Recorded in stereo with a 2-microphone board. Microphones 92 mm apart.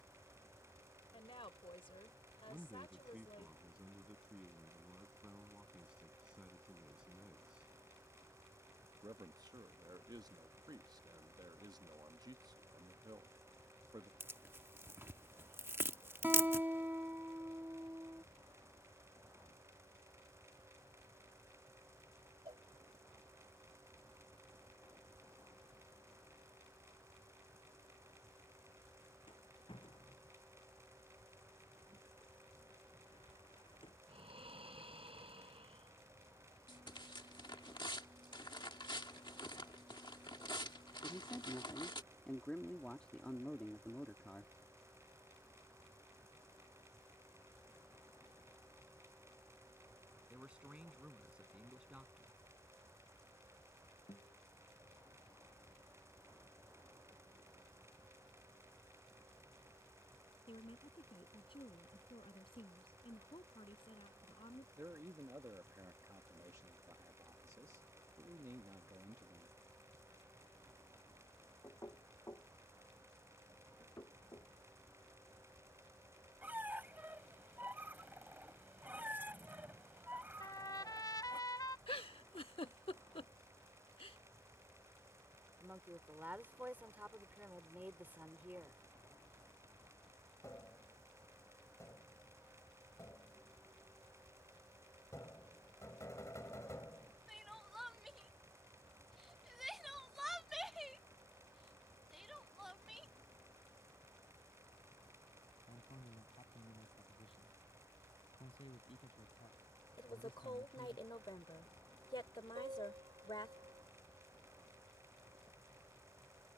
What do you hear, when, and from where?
1.1 s a woman speaking: 75° left (ahead or behind)
2.5 s a man speaking: 10° right (ahead or behind)
9.0 s a man speaking: 45° right (ahead or behind)
14.2 s tearing paper: 25° right (ahead or behind)
16.2 s a guitar: 20° right (ahead or behind)
22.4 s a cowbell: 80° right
29.3 s a rattle: 60° left (ahead or behind)
34.1 s breathing: 85° right
36.7 s tearing paper: 55° left (ahead or behind)
41.0 s a man speaking: 10° left (ahead or behind)
50.3 s a man speaking: 10° right (ahead or behind)
54.1 s a guitar: 75° left (ahead or behind)
60.5 s a woman speaking: 70° left (ahead or behind)
64.8 s a man speaking: 35° right (ahead or behind)
71.6 s knocking: 40° left (ahead or behind)
76.4 s a squeak: 20° right (ahead or behind)
80.4 s a trumpet: 45° left (ahead or behind)
81.9 s a giggle: 80° left
85.6 s a woman speaking: 20° right (ahead or behind)
90.4 s tapping: 35° left (ahead or behind)
97.3 s crying: 5° right (ahead or behind)
105.7 s a man speaking: 75° left (ahead or behind)
110.0 s a woman speaking: 55° left (ahead or behind)
112.5 s a piano: 75° right (ahead or behind)